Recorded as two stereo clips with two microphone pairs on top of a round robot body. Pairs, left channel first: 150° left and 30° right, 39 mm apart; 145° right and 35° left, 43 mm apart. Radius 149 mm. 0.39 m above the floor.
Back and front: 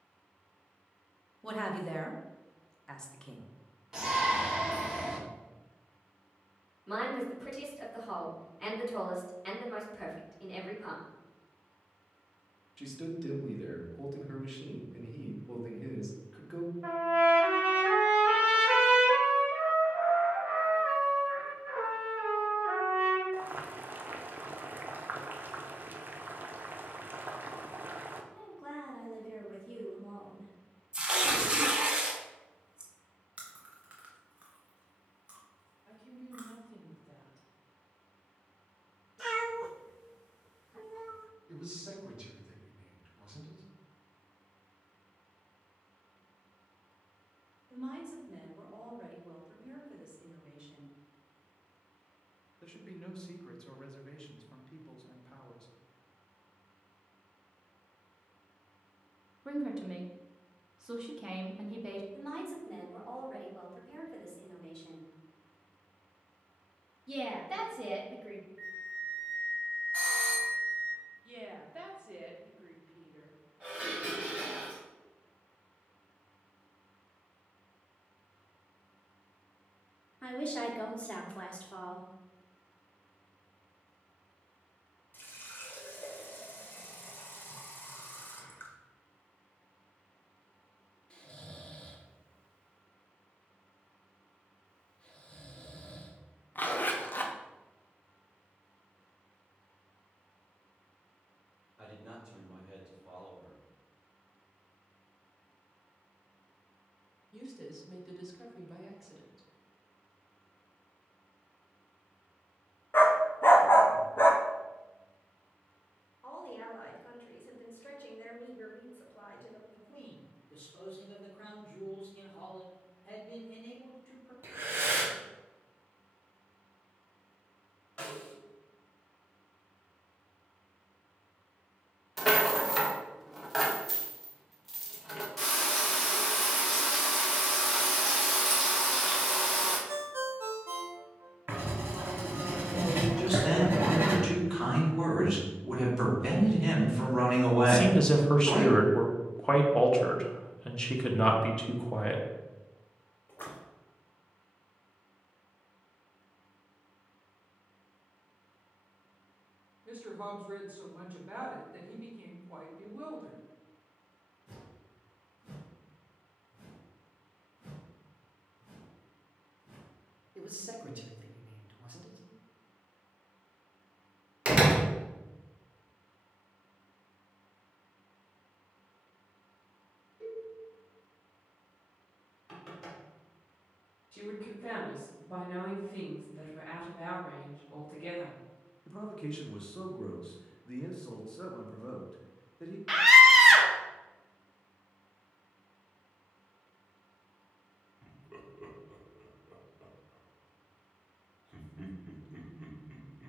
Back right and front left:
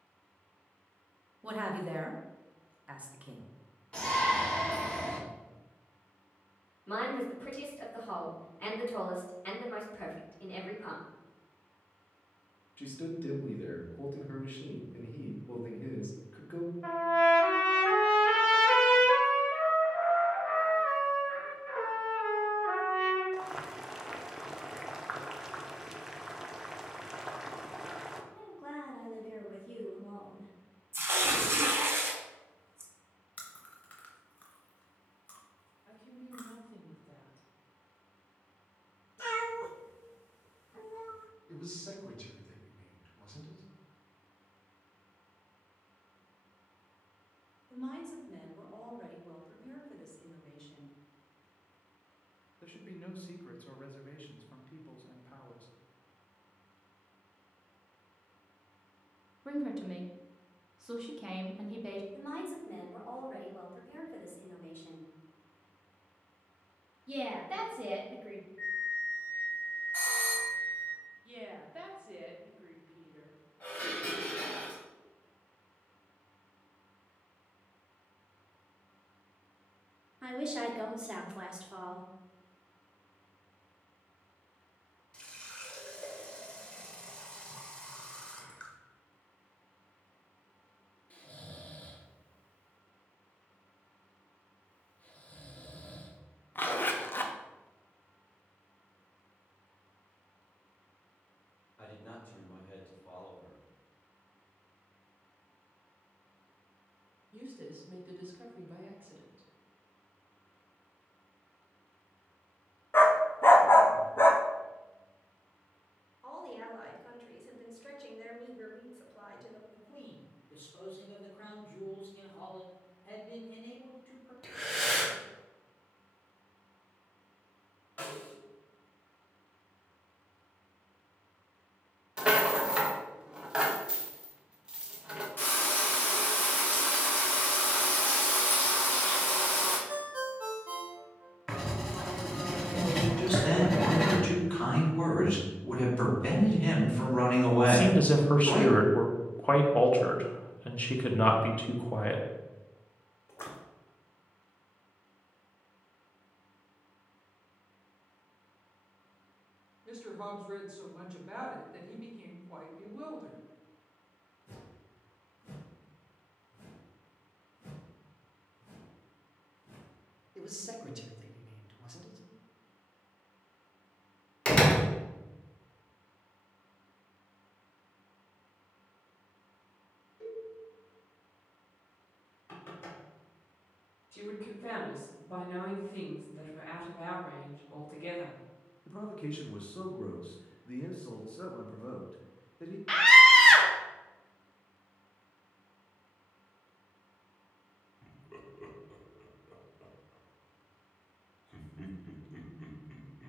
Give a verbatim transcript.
"What have you there?" asked the king. "Mine was the prettiest of the whole, and the tallest, and the most perfect in every part." She stood dimly there, holding her machine, and he, holding his, could go... It was secretary that you named, wasn't it? The minds of men were already well prepared for this innovation. There should be no secrets or reservations from peoples and powers. Bring her to me. So she came, and he bade. The minds of men were already well prepared for this innovation. Yeah, that's it, agreed. Yeah, that's it, agreed Peter. I wish I'd gone south last fall. I did not turn my head to follow her. Eustace made the discovery by accident. All the allied countries have been stretching their meager meat supply to the... The Queen, disposing of the crown jewels in Holland, had been enabled to prepare... would have prevented him from running away. It seemed as if her spirit were quite altered, and she could not be too quiet. Mister Hobbs read so much about it that he became quite bewildered. It was secretary that you named, wasn't it? She would confound us by knowing things that were out of our range altogether. The provocation was so gross, the insult so unprovoked, that he...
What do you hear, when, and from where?
1.4 s a woman speaking: 75° left, 1.0 m
3.9 s a shout: 95° right, 1.8 m
6.9 s a woman speaking: 120° right, 2 m
12.8 s a man speaking: 120° right, 1.3 m
16.8 s a trumpet: 80° right, 1.4 m
23.3 s boiling: 45° right, 0.6 m
28.3 s a woman speaking: 130° right, 1.4 m
30.9 s tearing paper: 30° left, 0.9 m
33.4 s chewing: 90° right, 0.5 m
35.9 s a woman speaking: 120° right, 2.0 m
39.2 s a cat meowing: 115° right, 0.8 m
41.5 s a man speaking: 85° right, 1.9 m
47.7 s a woman speaking: 75° right, 1.7 m
52.6 s a man speaking: 145° right, 0.9 m
59.5 s a woman speaking: 25° right, 0.8 m
62.1 s a woman speaking: 130° right, 2 m
67.1 s a woman speaking: 15° left, 1.0 m
68.6 s a flute: 80° right, 1.7 m
69.9 s a doorbell: 160° right, 1.6 m
71.2 s a woman speaking: 5° right, 1.2 m
73.6 s dishes clattering: 100° right, 2 m
80.2 s a woman speaking: 95° left, 1.3 m
85.1 s a running tap: 150° left, 1.0 m
91.1 s snoring: 160° right, 0.8 m
96.5 s a zipper: straight behind, 0.6 m
101.8 s a man speaking: 100° right, 1.9 m
107.3 s a woman speaking: 50° left, 1.3 m
112.9 s a dog barking: straight behind, 0.6 m
116.2 s a woman speaking: 115° left, 1.2 m
119.7 s a man speaking: 150° right, 1.4 m
124.4 s breathing: 60° right, 0.7 m
128.0 s a snare drum: 170° right, 1.6 m
132.2 s a rattle: 45° left, 1.0 m
135.4 s frying: 120° right, 1.8 m
139.9 s a ringtone: 20° right, 0.6 m
141.5 s writing: 65° right, 0.8 m
143.2 s a man speaking: 105° right, 1.7 m
147.6 s a man speaking: 150° right, 0.8 m
153.3 s a splash: 170° right, 0.6 m
159.8 s a woman speaking: 25° right, 1.1 m
164.5 s a whoosh: 110° right, 2 m
170.3 s a man speaking: 40° right, 1.1 m
174.4 s a door slam: 85° right, 1.1 m
180.2 s a cowbell: 75° right, 1.7 m
182.5 s knocking: 120° right, 1.6 m
184.1 s a woman speaking: 140° right, 1.9 m
188.9 s a man speaking: 155° right, 0.8 m
192.9 s a scream: 100° right, 1.0 m
198.0 s laughter: 75° right, 1.3 m